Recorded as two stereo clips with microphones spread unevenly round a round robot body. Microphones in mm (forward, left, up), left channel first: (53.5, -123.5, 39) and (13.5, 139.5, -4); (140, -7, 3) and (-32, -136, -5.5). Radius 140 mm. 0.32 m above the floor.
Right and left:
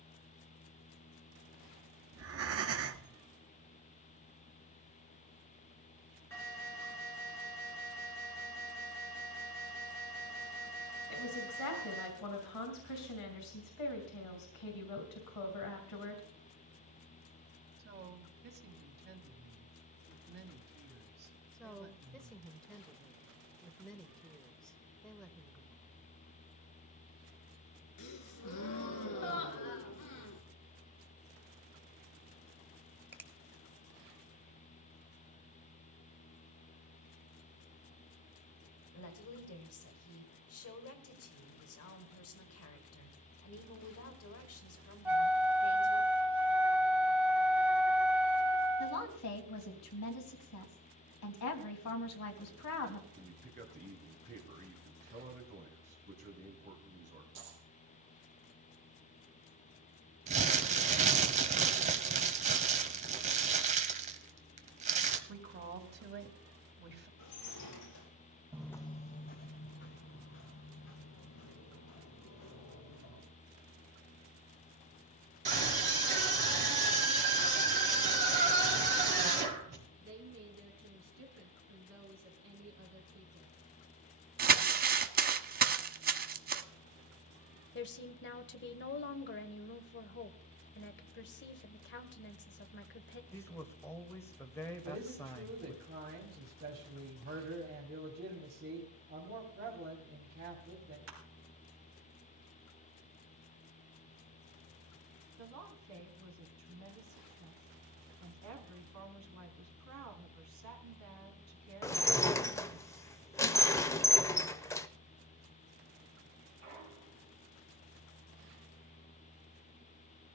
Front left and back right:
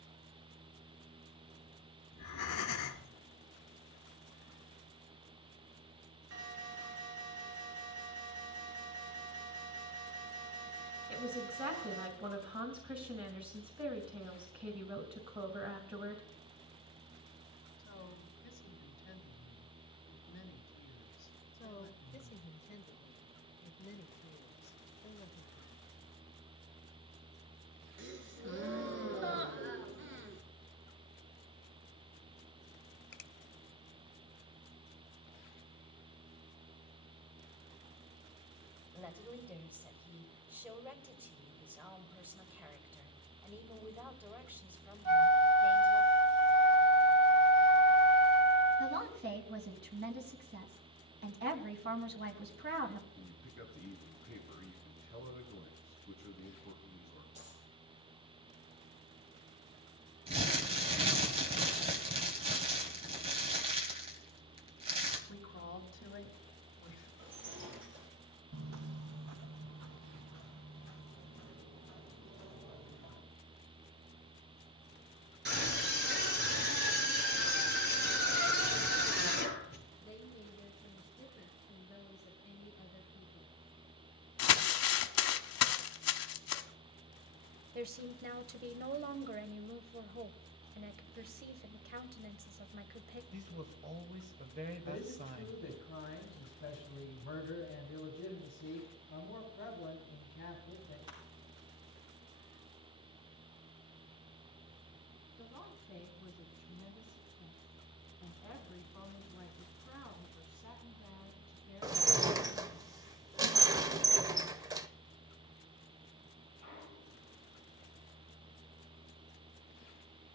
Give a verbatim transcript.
It was exactly like one of Hans Christian Andersen's fairy tales, Katie wrote to Clover afterward. So, kissing him tenderly, with many tears, So, kissing him tenderly, with many tears, they let him go. Let leader, said he, show rectitude of his own personal character, and even without directions from him, things will... The long fete was a tremendous success, and every farmer's wife was proud of... You pick up the evening paper, you can tell at a glance which are the important news articles. We crawled to it. We... They made their terms different from those of any other people. There seemed now to be no longer any room for hope, and I could perceive in the countenances of my companions. This was always a very bad sign. Is it true that crimes, especially murder and illegitimacy, are more prevalent in Catholic than... The long fete was a tremendous success, and every farmer's wife was proud of her satin bag to carry.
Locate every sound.
2.1 s breathing: 65° left, 1.7 m
6.3 s an alarm: 165° right, 5.5 m
11.1 s a woman speaking: 80° right, 2.5 m
17.8 s a woman speaking: 60° left, 1.7 m
21.5 s a woman speaking: 20° left, 1.0 m
28.0 s a gasp: 115° right, 1.9 m
33.1 s a finger snap: 30° left, 1.1 m
38.9 s a woman speaking: 65° right, 2 m
45.0 s a flute: 175° right, 0.5 m
48.8 s a woman speaking: 110° right, 3 m
53.1 s a man speaking: 155° left, 3 m
57.4 s a dropped coin: 150° left, 2 m
60.3 s crumpling: 155° left, 1.1 m
65.3 s a woman speaking: 65° left, 1.9 m
67.2 s dishes clattering: 115° right, 5 m
68.5 s footsteps: 175° right, 0.5 m; by 73.2 s 125° right, 5 m
75.5 s a scream: 165° left, 6.5 m
80.0 s a woman speaking: 140° left, 4 m
84.4 s crumpling: 45° left, 1.2 m
87.8 s a woman speaking: 125° right, 1.2 m
93.3 s a man speaking: 170° right, 1.5 m
94.8 s a man speaking: 65° left, 2 m
101.1 s crushing: 140° left, 5 m
105.4 s a woman speaking: 130° left, 3 m
111.8 s dishes clattering: 170° right, 0.5 m
116.6 s a clunk: 155° left, 5.5 m